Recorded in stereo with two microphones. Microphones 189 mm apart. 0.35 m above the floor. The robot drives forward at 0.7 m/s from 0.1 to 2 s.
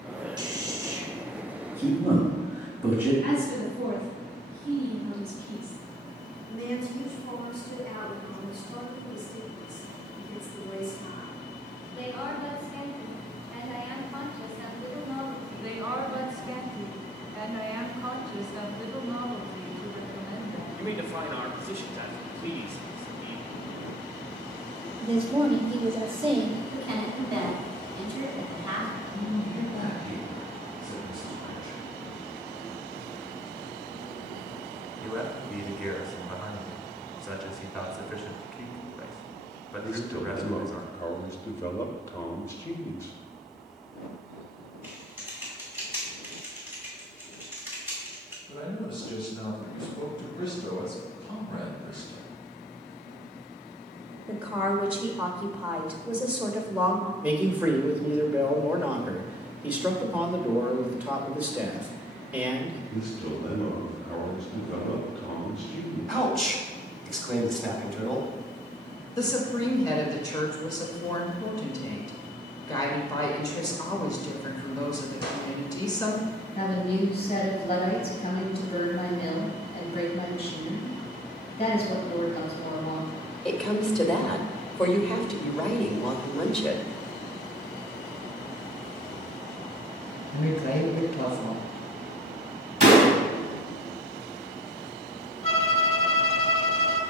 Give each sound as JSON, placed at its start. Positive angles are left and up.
{"t": 0.4, "sound": "a man speaking", "side_deg": -20, "distance_m": 0.9}
{"t": 3.2, "sound": "a woman speaking", "side_deg": -40, "distance_m": 2.0}
{"t": 6.5, "sound": "a woman speaking", "side_deg": 20, "distance_m": 2.5}
{"t": 11.9, "sound": "a woman speaking", "side_deg": -5, "distance_m": 1.4}
{"t": 15.6, "sound": "a woman speaking", "side_deg": -20, "distance_m": 1.2}
{"t": 20.8, "sound": "a man speaking", "side_deg": -15, "distance_m": 0.9}
{"t": 25.0, "sound": "a woman speaking", "side_deg": -30, "distance_m": 0.9}
{"t": 26.7, "sound": "a woman speaking", "side_deg": -25, "distance_m": 2.5}
{"t": 29.1, "sound": "a man speaking", "side_deg": 20, "distance_m": 1.4}
{"t": 35.0, "sound": "a man speaking", "side_deg": 0, "distance_m": 0.9}
{"t": 39.8, "sound": "a man speaking", "side_deg": 15, "distance_m": 0.8}
{"t": 44.8, "sound": "typing on a keyboard", "side_deg": -10, "distance_m": 2.0}
{"t": 48.5, "sound": "a man speaking", "side_deg": 25, "distance_m": 2.5}
{"t": 54.3, "sound": "a woman speaking", "side_deg": -10, "distance_m": 1.0}
{"t": 57.2, "sound": "a man speaking", "side_deg": -10, "distance_m": 0.9}
{"t": 62.9, "sound": "a man speaking", "side_deg": 0, "distance_m": 1.5}
{"t": 66.1, "sound": "a man speaking", "side_deg": 0, "distance_m": 1.5}
{"t": 69.2, "sound": "a woman speaking", "side_deg": 20, "distance_m": 1.0}
{"t": 75.2, "sound": "a gunshot", "side_deg": 25, "distance_m": 1.1}
{"t": 76.5, "sound": "a woman speaking", "side_deg": 30, "distance_m": 2.5}
{"t": 83.5, "sound": "a woman speaking", "side_deg": 0, "distance_m": 1.1}
{"t": 90.3, "sound": "a man speaking", "side_deg": 50, "distance_m": 1.7}
{"t": 92.8, "sound": "a door slam", "side_deg": -45, "distance_m": 1.9}
{"t": 95.4, "sound": "a violin", "side_deg": 35, "distance_m": 0.5}